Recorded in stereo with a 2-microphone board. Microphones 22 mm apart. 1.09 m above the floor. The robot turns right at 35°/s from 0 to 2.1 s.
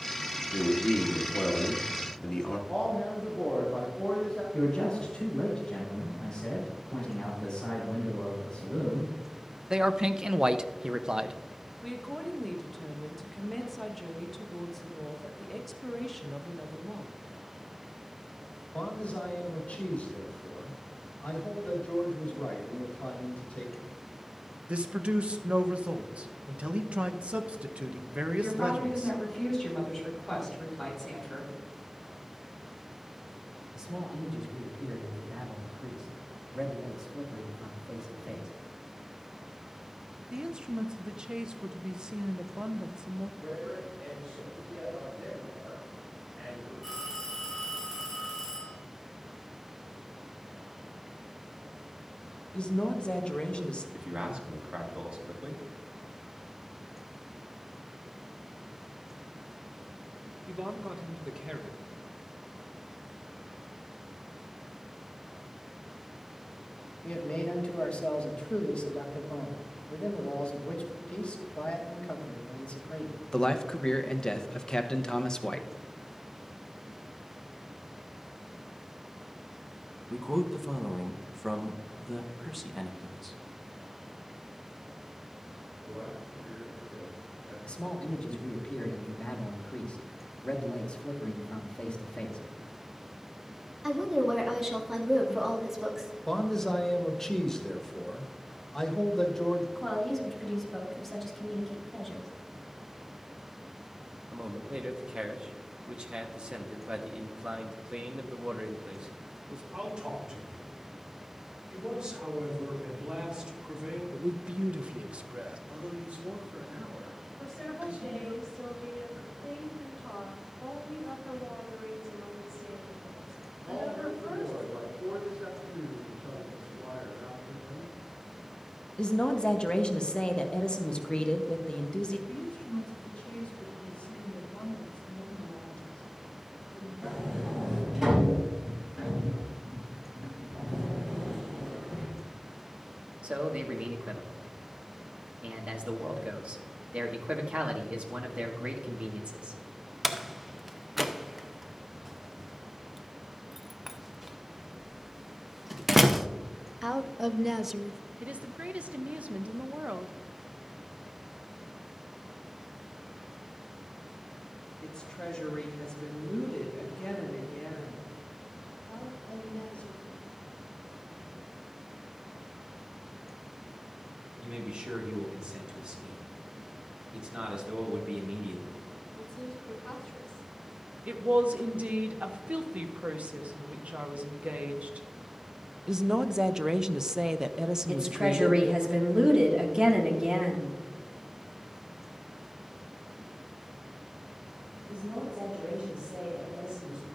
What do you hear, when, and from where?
0.5 s a man speaking: 85° left, 1.1 m; by 2.6 s 140° left, 1.1 m
2.7 s a man speaking: 20° left (ahead or behind), 2 m
4.5 s a man speaking: 25° left (ahead or behind), 3.5 m
9.7 s a man speaking: 30° right (ahead or behind), 0.5 m
11.8 s a woman speaking: 5° left (ahead or behind), 1.1 m
18.7 s a man speaking: 85° left, 3 m
24.7 s a man speaking: 65° right (ahead or behind), 0.8 m
28.4 s a woman speaking: 5° left (ahead or behind), 5 m
33.7 s a man speaking: 25° right (ahead or behind), 2 m
40.3 s a woman speaking: 35° right (ahead or behind), 0.5 m
43.4 s a man speaking: 35° right (ahead or behind), 4 m
46.8 s a phone ringing: 10° right (ahead or behind), 5 m
52.5 s a woman speaking: 50° left (ahead or behind), 1.2 m
53.9 s a man speaking: 60° right (ahead or behind), 2.0 m
60.5 s a man speaking: 30° right (ahead or behind), 1.1 m
67.0 s a man speaking: 65° left (ahead or behind), 1.6 m
73.3 s a man speaking: 35° left (ahead or behind), 0.8 m
80.1 s a man speaking: centre (ahead or behind), 0.9 m
85.8 s a man speaking: 5° right (ahead or behind), 5 m
87.6 s a man speaking: 55° left (ahead or behind), 1.4 m
93.8 s a woman speaking: 15° right (ahead or behind), 2 m
96.3 s a man speaking: 20° left (ahead or behind), 1.3 m
99.8 s a woman speaking: 5° left (ahead or behind), 2 m
104.3 s a man speaking: 45° right (ahead or behind), 0.9 m
109.7 s a man speaking: 45° right (ahead or behind), 3.5 m
114.1 s a man speaking: 60° right (ahead or behind), 0.8 m
115.7 s a man speaking: 80° right, 1.9 m
117.4 s a woman speaking: centre (ahead or behind), 5 m
123.6 s a man speaking: 45° right (ahead or behind), 3.5 m
129.0 s a woman speaking: 45° left (ahead or behind), 0.9 m
132.3 s a woman speaking: 80° left, 2.5 m
137.0 s a sliding door: 15° right (ahead or behind), 4.5 m
143.2 s a man speaking: 65° right (ahead or behind), 1.5 m
150.0 s a door slam: 5° right (ahead or behind), 0.6 m
156.8 s a woman speaking: 10° right (ahead or behind), 0.5 m
158.2 s a woman speaking: 80° right, 0.6 m
164.8 s a woman speaking: 40° left (ahead or behind), 1.5 m
168.9 s a woman speaking: 85° left, 3.5 m
174.4 s a man speaking: 50° right (ahead or behind), 2 m
179.2 s a woman speaking: 30° left (ahead or behind), 2.5 m
181.1 s a woman speaking: 85° right, 1.0 m
185.9 s a woman speaking: 25° right (ahead or behind), 0.5 m
187.9 s a woman speaking: 40° right (ahead or behind), 1.7 m
194.9 s a woman speaking: 45° right (ahead or behind), 5 m